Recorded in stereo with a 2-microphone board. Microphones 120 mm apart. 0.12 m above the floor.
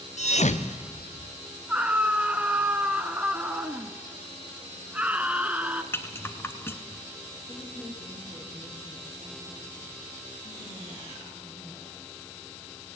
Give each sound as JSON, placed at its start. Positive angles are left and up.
{"t": 0.2, "sound": "a thud", "side_deg": 65, "distance_m": 1.4}
{"t": 1.7, "sound": "a scream", "side_deg": -10, "distance_m": 1.1}
{"t": 5.9, "sound": "a rattle", "side_deg": 20, "distance_m": 1.2}
{"t": 7.5, "sound": "a woman speaking", "side_deg": 30, "distance_m": 4.0}